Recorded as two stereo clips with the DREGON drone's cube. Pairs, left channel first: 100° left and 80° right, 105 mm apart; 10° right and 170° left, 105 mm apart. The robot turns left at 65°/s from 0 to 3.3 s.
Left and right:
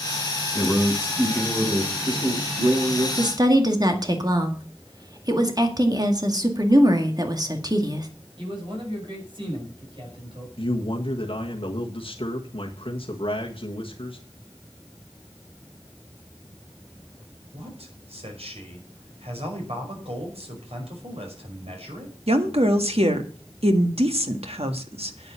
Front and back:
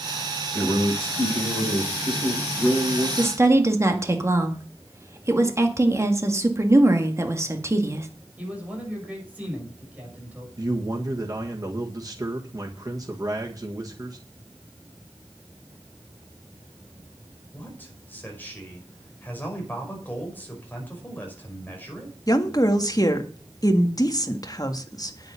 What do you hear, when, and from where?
0.5 s a man speaking: 65° left, 7.5 m; by 3.1 s 100° right, 7.5 m
3.2 s a woman speaking: 120° right, 1.9 m; by 8.1 s 125° right, 1.9 m
8.4 s a man speaking: 115° right, 6.5 m
10.6 s a man speaking: 120° left, 1.6 m
17.5 s a man speaking: 85° right, 5.5 m
22.3 s a woman speaking: 65° right, 1.7 m